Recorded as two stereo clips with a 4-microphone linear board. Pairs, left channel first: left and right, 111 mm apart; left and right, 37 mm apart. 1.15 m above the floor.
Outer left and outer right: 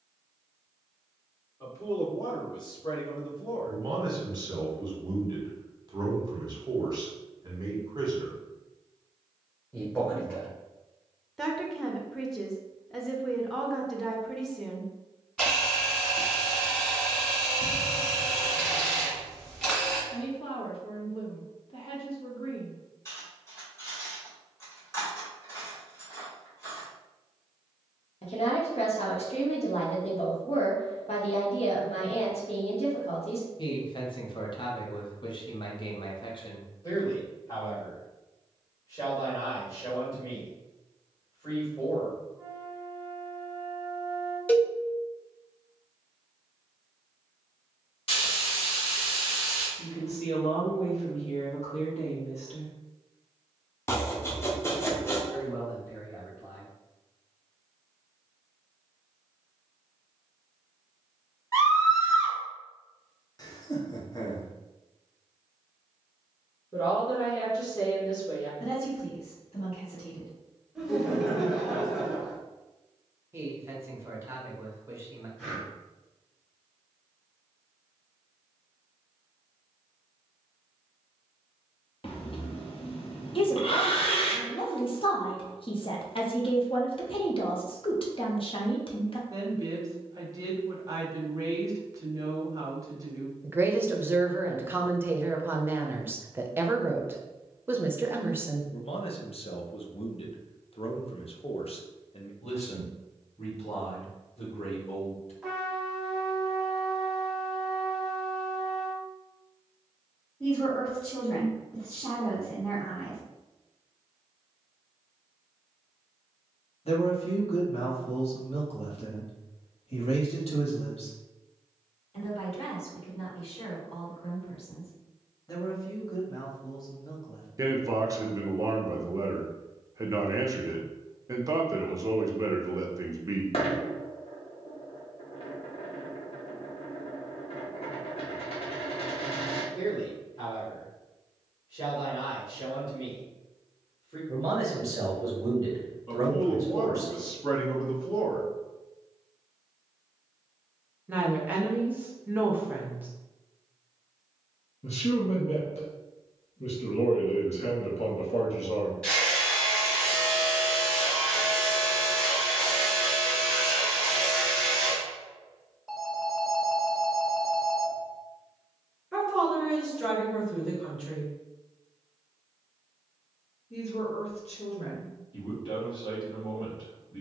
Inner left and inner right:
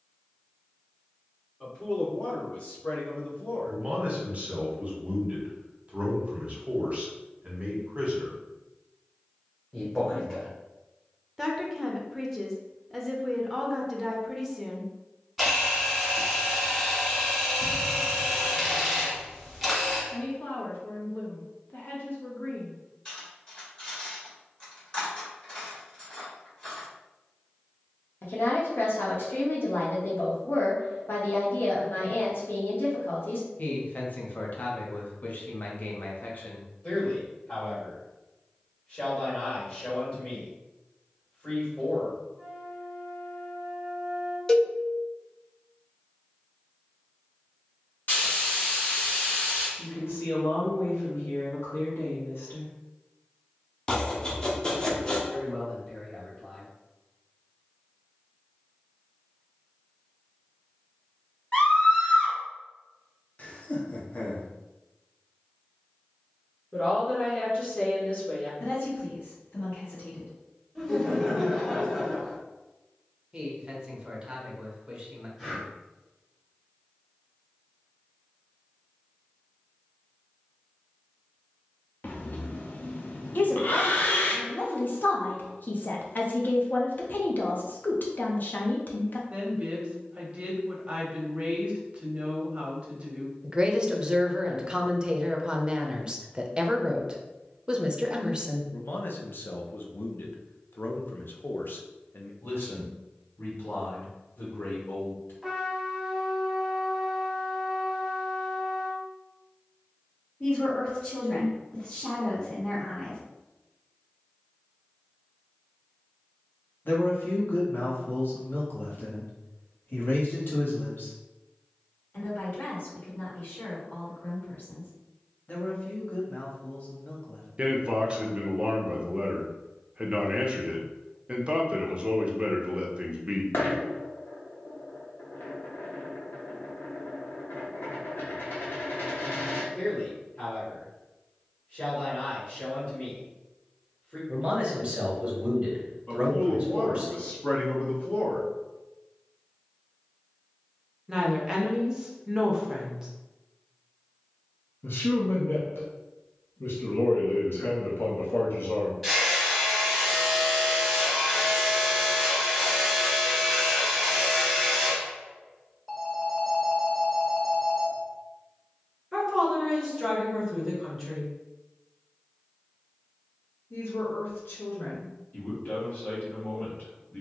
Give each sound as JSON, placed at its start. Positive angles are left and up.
{"t": 1.6, "sound": "a man speaking", "side_deg": 25, "distance_m": 1.5}
{"t": 3.7, "sound": "a man speaking", "side_deg": -40, "distance_m": 1.1}
{"t": 9.7, "sound": "a man speaking", "side_deg": 15, "distance_m": 0.9}
{"t": 11.4, "sound": "a woman speaking", "side_deg": 0, "distance_m": 0.6}
{"t": 15.4, "sound": "a camera shutter", "side_deg": 5, "distance_m": 1.6}
{"t": 20.1, "sound": "a woman speaking", "side_deg": 55, "distance_m": 1.0}
{"t": 23.1, "sound": "cutlery clinking", "side_deg": 25, "distance_m": 1.8}
{"t": 28.2, "sound": "a woman speaking", "side_deg": 70, "distance_m": 1.0}
{"t": 33.6, "sound": "a man speaking", "side_deg": 45, "distance_m": 0.7}
{"t": 36.8, "sound": "a man speaking", "side_deg": 30, "distance_m": 2.0}
{"t": 42.4, "sound": "a flute", "side_deg": -25, "distance_m": 1.2}
{"t": 44.5, "sound": "a cowbell", "side_deg": 15, "distance_m": 0.6}
{"t": 48.1, "sound": "frying", "side_deg": 60, "distance_m": 1.7}
{"t": 49.8, "sound": "a woman speaking", "side_deg": 85, "distance_m": 0.9}
{"t": 53.9, "sound": "chopping", "side_deg": 25, "distance_m": 0.6}
{"t": 55.3, "sound": "a man speaking", "side_deg": 20, "distance_m": 1.9}
{"t": 61.5, "sound": "a scream", "side_deg": 35, "distance_m": 1.7}
{"t": 63.4, "sound": "laughter", "side_deg": 35, "distance_m": 0.8}
{"t": 66.7, "sound": "a woman speaking", "side_deg": 35, "distance_m": 1.6}
{"t": 68.6, "sound": "a woman speaking", "side_deg": 70, "distance_m": 1.7}
{"t": 70.8, "sound": "laughter", "side_deg": -5, "distance_m": 1.2}
{"t": 73.3, "sound": "a man speaking", "side_deg": -25, "distance_m": 0.9}
{"t": 75.4, "sound": "breathing", "side_deg": 10, "distance_m": 1.9}
{"t": 82.0, "sound": "breathing", "side_deg": 55, "distance_m": 0.6}
{"t": 83.3, "sound": "a woman speaking", "side_deg": 55, "distance_m": 0.7}
{"t": 89.3, "sound": "a woman speaking", "side_deg": -35, "distance_m": 1.1}
{"t": 93.4, "sound": "a woman speaking", "side_deg": -20, "distance_m": 0.5}
{"t": 98.7, "sound": "a man speaking", "side_deg": 60, "distance_m": 0.6}
{"t": 102.4, "sound": "a man speaking", "side_deg": 75, "distance_m": 1.2}
{"t": 105.4, "sound": "a trumpet", "side_deg": -5, "distance_m": 1.1}
{"t": 110.4, "sound": "a woman speaking", "side_deg": 25, "distance_m": 1.3}
{"t": 116.8, "sound": "a man speaking", "side_deg": 70, "distance_m": 1.2}
{"t": 122.1, "sound": "a woman speaking", "side_deg": 65, "distance_m": 1.5}
{"t": 125.5, "sound": "a man speaking", "side_deg": 35, "distance_m": 1.0}
{"t": 127.6, "sound": "a man speaking", "side_deg": -30, "distance_m": 0.6}
{"t": 133.5, "sound": "a dropped coin", "side_deg": 65, "distance_m": 1.1}
{"t": 139.8, "sound": "a man speaking", "side_deg": 50, "distance_m": 1.9}
{"t": 144.3, "sound": "a man speaking", "side_deg": -30, "distance_m": 1.1}
{"t": 146.1, "sound": "a man speaking", "side_deg": 45, "distance_m": 1.5}
{"t": 151.1, "sound": "a woman speaking", "side_deg": -15, "distance_m": 0.8}
{"t": 154.8, "sound": "a man speaking", "side_deg": 80, "distance_m": 0.8}
{"t": 159.0, "sound": "hammering", "side_deg": 5, "distance_m": 1.3}
{"t": 165.9, "sound": "a phone ringing", "side_deg": -5, "distance_m": 0.6}
{"t": 169.1, "sound": "a woman speaking", "side_deg": 5, "distance_m": 1.9}
{"t": 173.7, "sound": "a woman speaking", "side_deg": 80, "distance_m": 1.1}
{"t": 175.3, "sound": "a man speaking", "side_deg": 45, "distance_m": 1.4}